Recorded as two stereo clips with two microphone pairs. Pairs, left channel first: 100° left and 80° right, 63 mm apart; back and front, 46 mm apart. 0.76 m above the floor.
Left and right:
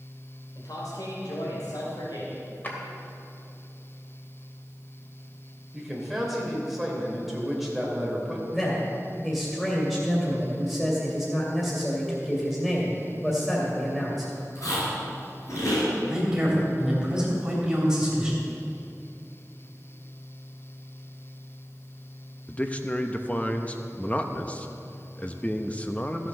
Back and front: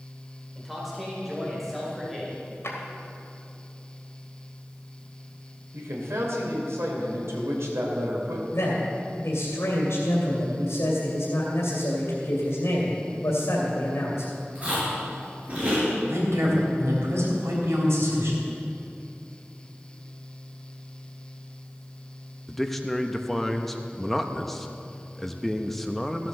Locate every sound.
0.6 s a man speaking: 85° left, 2.5 m; by 2.4 s 90° left, 3.5 m
2.6 s a drawer: 160° left, 2.0 m
5.7 s a man speaking: 5° left, 3 m
8.5 s a man speaking: straight behind, 2.5 m
14.6 s chewing: 60° left, 5 m
16.1 s a woman speaking: 5° right, 3.5 m
22.5 s a man speaking: 100° left, 0.7 m